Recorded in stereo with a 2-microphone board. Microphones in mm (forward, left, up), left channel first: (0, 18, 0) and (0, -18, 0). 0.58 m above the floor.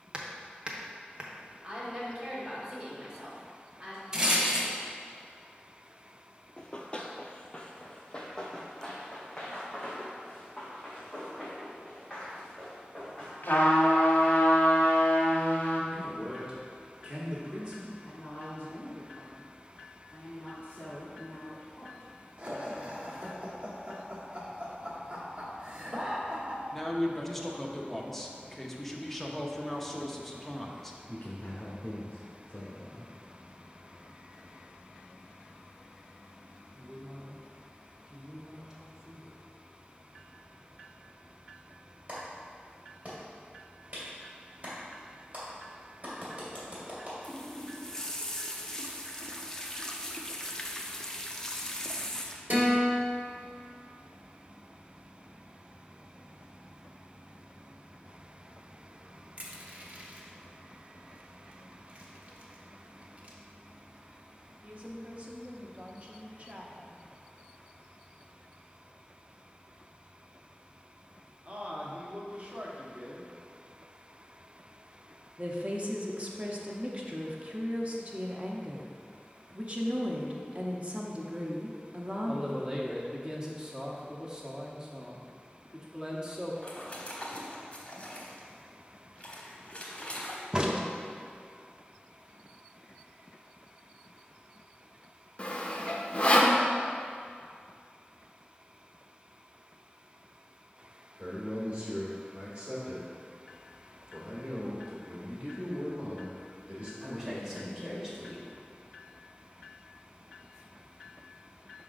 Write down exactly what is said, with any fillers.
I've never cared about singing myself. I've Can the prince come? I know I was going to come. I am not so now. Now we'd better stock up at once, in case we should be shut off from our source of supplies. We can have our things for a while. He's imprisoned in the dungeon chapel. Ah, he looked sharp again. Their faces expressed a mixture of curiosity and anger, which annoyed and in some degree alarmed. A little later it begins its soft little sawing song, which blends so. Very well, monsieur, I accept it. For I know that when you give your word of honor, it is I'm trying to send a carriage for you.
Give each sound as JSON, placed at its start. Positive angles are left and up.
{"t": 0.1, "sound": "hammering", "side_deg": -30, "distance_m": 0.8}
{"t": 1.6, "sound": "a woman speaking", "side_deg": -25, "distance_m": 1.8}
{"t": 4.1, "sound": "a rattle", "side_deg": -25, "distance_m": 1.0}
{"t": 6.6, "sound": "running footsteps", "side_deg": 25, "distance_m": 0.6}
{"t": 13.4, "sound": "a trumpet", "side_deg": 65, "distance_m": 1.0}
{"t": 15.9, "sound": "a man speaking", "side_deg": -20, "distance_m": 0.9}
{"t": 18.0, "sound": "a woman speaking", "side_deg": 50, "distance_m": 1.1}
{"t": 22.4, "sound": "laughter", "side_deg": -35, "distance_m": 1.4}
{"t": 26.7, "sound": "a man speaking", "side_deg": 5, "distance_m": 0.6}
{"t": 31.1, "sound": "a man speaking", "side_deg": 45, "distance_m": 1.0}
{"t": 36.7, "sound": "a man speaking", "side_deg": -20, "distance_m": 1.2}
{"t": 42.1, "sound": "a clap", "side_deg": -45, "distance_m": 2.0}
{"t": 47.2, "sound": "a running tap", "side_deg": 15, "distance_m": 0.5}
{"t": 52.5, "sound": "a guitar", "side_deg": -55, "distance_m": 1.5}
{"t": 59.4, "sound": "crushing", "side_deg": -40, "distance_m": 0.9}
{"t": 64.6, "sound": "a woman speaking", "side_deg": -40, "distance_m": 0.8}
{"t": 71.5, "sound": "a man speaking", "side_deg": -35, "distance_m": 1.0}
{"t": 75.4, "sound": "a woman speaking", "side_deg": -35, "distance_m": 0.7}
{"t": 82.3, "sound": "a man speaking", "side_deg": -20, "distance_m": 0.8}
{"t": 86.6, "sound": "a splash", "side_deg": 35, "distance_m": 0.9}
{"t": 90.5, "sound": "a crack", "side_deg": -25, "distance_m": 0.6}
{"t": 95.4, "sound": "sawing", "side_deg": 30, "distance_m": 0.6}
{"t": 101.2, "sound": "a man speaking", "side_deg": -40, "distance_m": 1.9}
{"t": 107.0, "sound": "a man speaking", "side_deg": -15, "distance_m": 1.9}